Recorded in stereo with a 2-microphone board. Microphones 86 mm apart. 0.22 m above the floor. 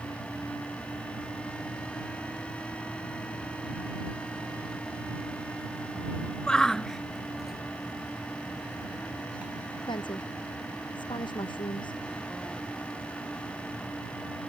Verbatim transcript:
Fuck! Fancy. Spanish mushrooms.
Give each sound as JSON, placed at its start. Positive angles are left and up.
{"t": 6.5, "sound": "a shout", "side_deg": 10}
{"t": 9.9, "sound": "a woman speaking", "side_deg": 70}